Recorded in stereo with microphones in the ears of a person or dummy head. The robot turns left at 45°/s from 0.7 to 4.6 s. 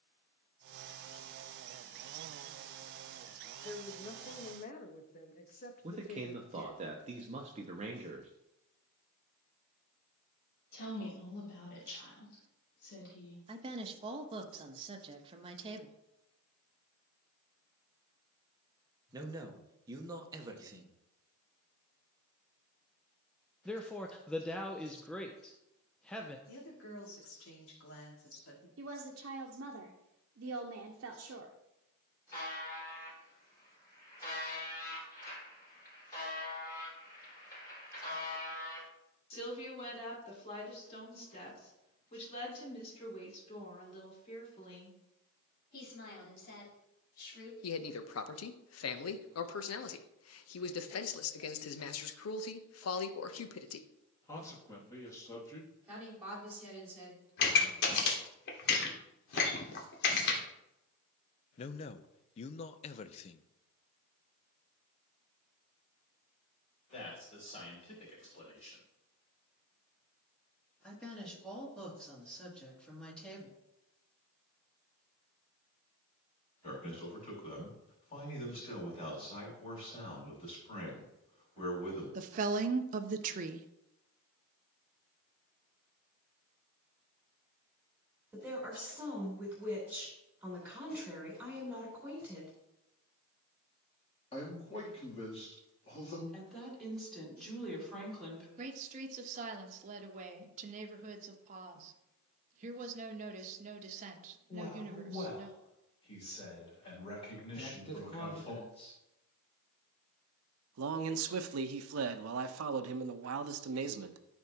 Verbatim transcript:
There was nothing the matter with them except With that it they came were the thought dead. that these must be the rangers. Tell me all about it, child, said he. I banished all books on the subject from my table. No, no, you know everything. Therefore, the Tao is great. Heaven. The other girls exchanged glances, but he was the child's mother. The old man felt sure. Sylvia went up the flight of stone steps, which led to Mister Waite's door a little fearfully. He smiled and said, "Shrewd." He had neither property, family, or personality. He was defenseless against his master's cruelty, folly, or cupidity. Consequently, a subject. Danny bowed his head and said, "No, no, you know everything." That's the scientific explanation. I banished all books on the subject from my table. Darkness overtook them, finding them still without sight or sound of the spring, wherewith the felling of the tree. But there are some with which, on the contrary, I am not acquainted. I am quite convinced of them. At that instant, Julia Franklin. Great streets of silence led away to neighborhoods of pause. Here was no notice, no dissent, no well, universe. Well, no... he said, and recognition broke out false. Long and swiftly he fled, while I followed him in the wildest amazement.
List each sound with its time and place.
3.6 s a woman speaking: 175° left, 1.1 m; by 6.8 s 130° left, 1.1 m
5.8 s a man speaking: 30° right (ahead or behind), 0.7 m
10.7 s a woman speaking: 55° left (ahead or behind), 2.5 m
13.5 s a woman speaking: 30° right (ahead or behind), 1.0 m
19.1 s a man speaking: 20° right (ahead or behind), 0.9 m
23.6 s a man speaking: 5° left (ahead or behind), 0.5 m
26.5 s a woman speaking: 75° left (ahead or behind), 2.5 m
28.8 s a woman speaking: 70° right (ahead or behind), 0.8 m
32.3 s a buzzer: 20° left (ahead or behind), 4.5 m
39.3 s a woman speaking: 40° left (ahead or behind), 4.5 m
45.7 s a woman speaking: 50° left (ahead or behind), 3.5 m
47.6 s a man speaking: 85° left, 0.7 m
54.3 s a man speaking: 20° left (ahead or behind), 2.5 m
55.9 s a woman speaking: 10° right (ahead or behind), 4 m
57.4 s a pop: 60° left (ahead or behind), 1.5 m
61.6 s a man speaking: 35° left (ahead or behind), 0.5 m
66.9 s a man speaking: 40° left (ahead or behind), 3.5 m
70.8 s a woman speaking: 5° left (ahead or behind), 2.5 m
76.6 s a man speaking: 40° left (ahead or behind), 4 m
82.2 s a woman speaking: 35° right (ahead or behind), 0.5 m
88.3 s a woman speaking: 10° right (ahead or behind), 3 m
94.3 s a man speaking: 35° left (ahead or behind), 3 m
96.3 s a woman speaking: centre (ahead or behind), 3.5 m
98.6 s a woman speaking: 40° right (ahead or behind), 1.1 m
104.5 s a man speaking: 35° left (ahead or behind), 3.5 m
107.5 s a man speaking: 35° left (ahead or behind), 2.0 m
110.8 s a man speaking: 80° right, 0.6 m